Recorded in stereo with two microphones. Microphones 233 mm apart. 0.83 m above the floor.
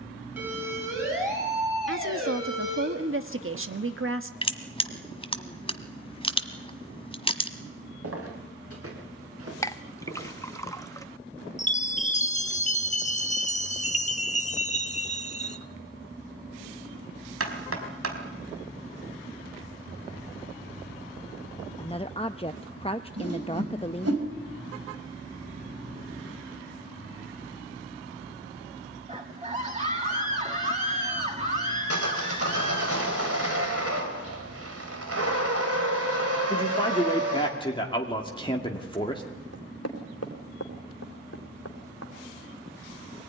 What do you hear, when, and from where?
0.4 s a siren: 10° right (ahead or behind), 8.5 m; by 2.9 s 20° right (ahead or behind), 9 m
1.9 s a woman speaking: 55° right (ahead or behind), 1.5 m
4.4 s crushing: 20° left (ahead or behind), 1.2 m
8.0 s footsteps: 70° right (ahead or behind), 7.5 m; by 10.3 s 65° right (ahead or behind), 8.5 m
9.6 s a clink: 15° left (ahead or behind), 0.7 m
11.6 s a chime: 30° left (ahead or behind), 0.9 m
17.4 s knocking: 65° right (ahead or behind), 4 m
21.8 s a woman speaking: 25° left (ahead or behind), 0.6 m
23.2 s a whoosh: 85° right, 5 m
29.1 s a scream: 25° right (ahead or behind), 1.7 m
31.9 s sawing: 75° right (ahead or behind), 4 m
36.5 s a man speaking: 20° left (ahead or behind), 2.5 m
39.5 s knocking: 80° left, 3 m